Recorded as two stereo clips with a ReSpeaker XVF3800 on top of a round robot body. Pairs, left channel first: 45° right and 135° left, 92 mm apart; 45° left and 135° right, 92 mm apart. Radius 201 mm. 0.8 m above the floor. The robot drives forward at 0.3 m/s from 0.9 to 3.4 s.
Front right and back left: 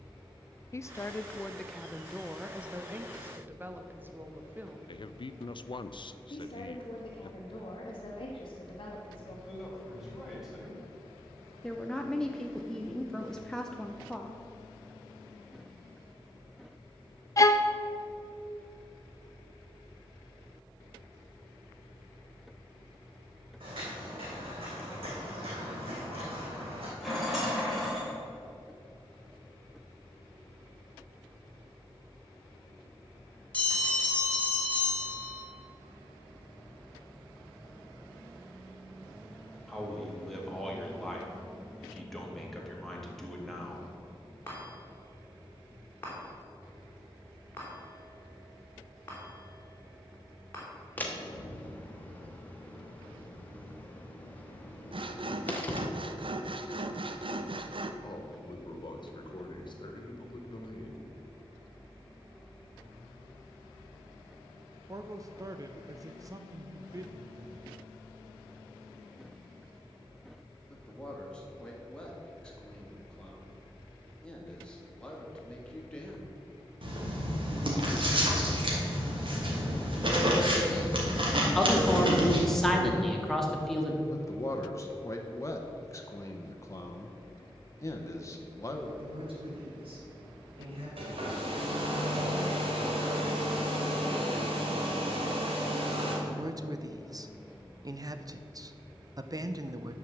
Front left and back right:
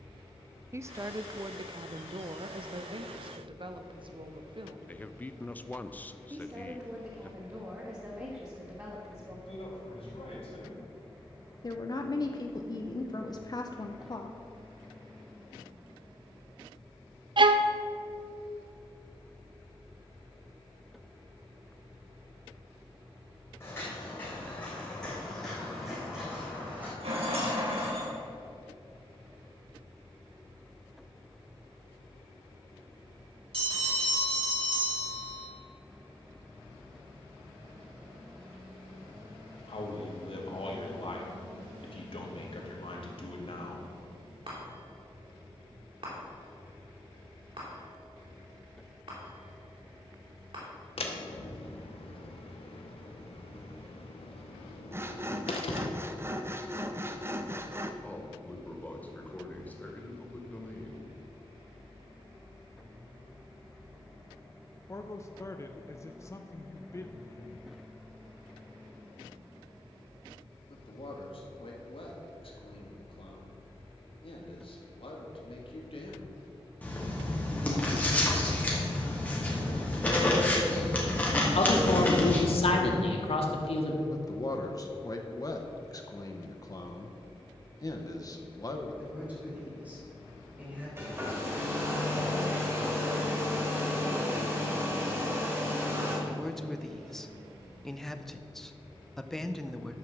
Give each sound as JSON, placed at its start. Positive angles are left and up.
{"t": 0.7, "sound": "a woman speaking", "azimuth_deg": -90, "distance_m": 0.6}
{"t": 4.9, "sound": "a man speaking", "azimuth_deg": -25, "distance_m": 0.6}
{"t": 6.3, "sound": "a woman speaking", "azimuth_deg": -75, "distance_m": 1.4}
{"t": 9.5, "sound": "a man speaking", "azimuth_deg": 50, "distance_m": 3.5}
{"t": 11.6, "sound": "a woman speaking", "azimuth_deg": 35, "distance_m": 0.8}
{"t": 17.4, "sound": "a violin", "azimuth_deg": -100, "distance_m": 0.5}
{"t": 23.6, "sound": "footsteps", "azimuth_deg": 110, "distance_m": 3.5}
{"t": 27.0, "sound": "a rattle", "azimuth_deg": -135, "distance_m": 3.0}
{"t": 33.5, "sound": "a bell", "azimuth_deg": -115, "distance_m": 3.5}
{"t": 39.7, "sound": "a man speaking", "azimuth_deg": 45, "distance_m": 2.0}
{"t": 44.5, "sound": "a chime", "azimuth_deg": -110, "distance_m": 3.5}
{"t": 51.0, "sound": "a door slam", "azimuth_deg": 30, "distance_m": 1.1}
{"t": 54.9, "sound": "sawing", "azimuth_deg": 160, "distance_m": 0.6}
{"t": 58.0, "sound": "a man speaking", "azimuth_deg": -25, "distance_m": 1.7}
{"t": 64.9, "sound": "a man speaking", "azimuth_deg": 95, "distance_m": 0.6}
{"t": 70.7, "sound": "a man speaking", "azimuth_deg": 35, "distance_m": 2.0}
{"t": 76.8, "sound": "writing", "azimuth_deg": 120, "distance_m": 2.5}
{"t": 81.5, "sound": "a man speaking", "azimuth_deg": 45, "distance_m": 1.6}
{"t": 84.1, "sound": "a man speaking", "azimuth_deg": 5, "distance_m": 1.1}
{"t": 89.0, "sound": "a man speaking", "azimuth_deg": 150, "distance_m": 3.0}
{"t": 91.0, "sound": "a hair dryer", "azimuth_deg": 160, "distance_m": 1.4}
{"t": 96.3, "sound": "a man speaking", "azimuth_deg": 130, "distance_m": 0.9}